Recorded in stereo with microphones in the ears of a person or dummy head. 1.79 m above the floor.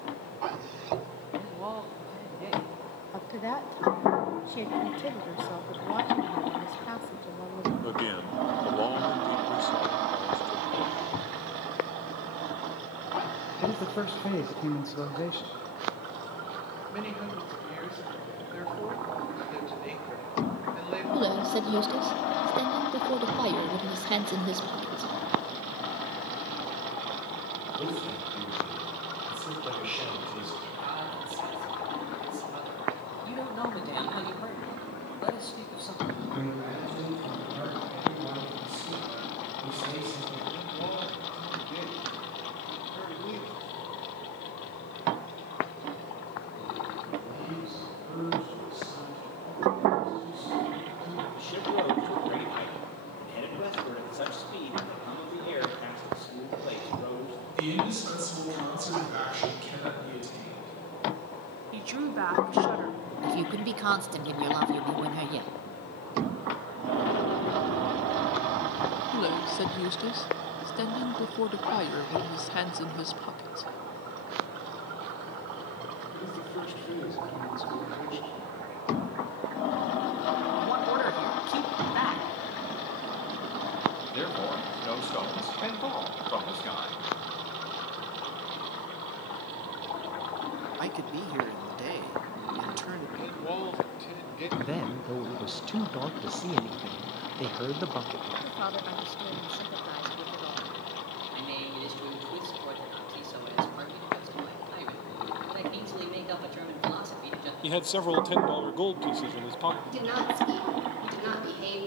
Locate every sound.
1.4 s a man speaking: 10° right (ahead or behind), 1.4 m
3.1 s a woman speaking: 15° left (ahead or behind), 1.7 m
7.8 s a man speaking: 20° left (ahead or behind), 0.7 m
13.6 s a man speaking: 20° left (ahead or behind), 1.3 m
16.9 s a woman speaking: 5° right (ahead or behind), 3 m
21.1 s a woman speaking: 25° right (ahead or behind), 1.7 m
27.8 s a man speaking: 5° right (ahead or behind), 8.5 m
30.6 s a man speaking: 40° right (ahead or behind), 7 m
33.2 s a man speaking: 25° left (ahead or behind), 3 m
36.1 s a man speaking: 15° right (ahead or behind), 9.5 m
40.5 s a man speaking: 65° left (ahead or behind), 3.5 m
47.2 s a man speaking: 35° right (ahead or behind), 8 m
51.3 s a man speaking: 80° left, 5.5 m
57.5 s a man speaking: 50° right (ahead or behind), 8 m
61.7 s a woman speaking: 70° right (ahead or behind), 1.6 m
63.2 s a woman speaking: 75° right (ahead or behind), 1.0 m
66.9 s an explosion: 70° left (ahead or behind), 2.5 m
69.1 s a woman speaking: 70° left (ahead or behind), 0.5 m
76.1 s a man speaking: 70° left (ahead or behind), 5 m
80.6 s a man speaking: 75° left (ahead or behind), 2 m
84.1 s a man speaking: 20° left (ahead or behind), 3 m
90.8 s a man speaking: 65° right (ahead or behind), 1.0 m
93.2 s a man speaking: 35° left (ahead or behind), 2.5 m
94.6 s a man speaking: 5° left (ahead or behind), 0.7 m
98.4 s a woman speaking: 65° left (ahead or behind), 0.6 m
101.3 s a man speaking: 75° right (ahead or behind), 4 m
107.6 s a man speaking: 25° left (ahead or behind), 0.6 m
109.8 s a woman speaking: 75° right (ahead or behind), 6 m